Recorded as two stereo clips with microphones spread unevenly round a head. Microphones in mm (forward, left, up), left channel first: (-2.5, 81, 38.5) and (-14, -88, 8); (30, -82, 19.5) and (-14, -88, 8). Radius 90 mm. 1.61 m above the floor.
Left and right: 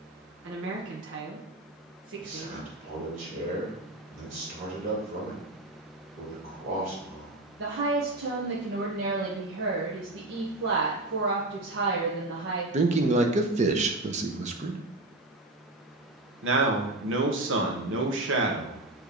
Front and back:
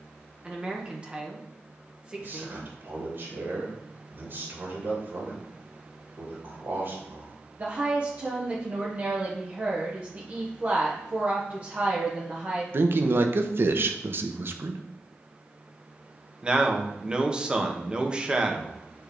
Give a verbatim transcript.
An American Tail. He sat on a chair and started up drumming for the crossbow. The highest tone that can ordinarily be heard is the E flat, four octaves higher than the high. Drinking like a fish, Bessie whispered. Now no sun, no shadow,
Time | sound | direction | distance
0.4 | a woman speaking | 105° right | 1.2 m
2.2 | a man speaking | 140° right | 3 m
7.6 | a woman speaking | 120° right | 1.2 m
12.7 | a man speaking | 145° right | 0.7 m
16.4 | a man speaking | 100° right | 1.3 m